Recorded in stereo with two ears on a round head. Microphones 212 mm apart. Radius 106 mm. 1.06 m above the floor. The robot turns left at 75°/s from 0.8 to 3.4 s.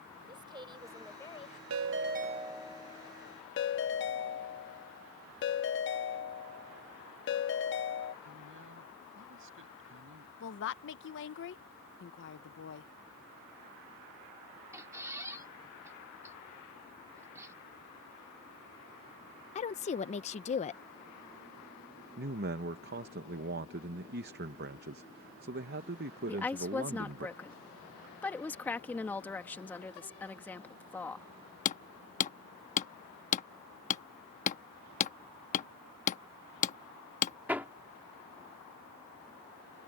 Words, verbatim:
Miss Katie was in the very... Will that make you angry? Inquired the boy. I don't see what makes you do it. New men were constantly wanted in the eastern branches, so they had to be put the into ice the was London not broken, but it was cracking in all directions under this unexampled thaw.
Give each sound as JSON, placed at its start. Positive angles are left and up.
{"t": 0.3, "sound": "a woman speaking", "azimuth_deg": -160}
{"t": 1.7, "sound": "a ringtone", "azimuth_deg": -105}
{"t": 8.2, "sound": "a woman speaking", "side_deg": -55}
{"t": 10.4, "sound": "a woman speaking", "side_deg": 55}
{"t": 14.7, "sound": "a squeak", "side_deg": -10}
{"t": 19.6, "sound": "a woman speaking", "side_deg": 30}
{"t": 22.2, "sound": "a man speaking", "side_deg": -45}
{"t": 26.3, "sound": "a woman speaking", "side_deg": 10}
{"t": 31.6, "sound": "hammering", "side_deg": 30}
{"t": 37.5, "sound": "hammering", "side_deg": -10}